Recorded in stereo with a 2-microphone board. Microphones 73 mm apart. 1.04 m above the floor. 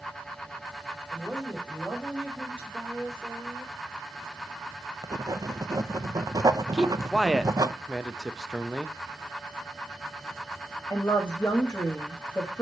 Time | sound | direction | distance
1.1 | a woman speaking | centre (ahead or behind) | 3.5 m
5.0 | writing | 55° right (ahead or behind) | 0.7 m
6.7 | a man speaking | centre (ahead or behind) | 0.6 m
10.9 | a woman speaking | 35° left (ahead or behind) | 1.6 m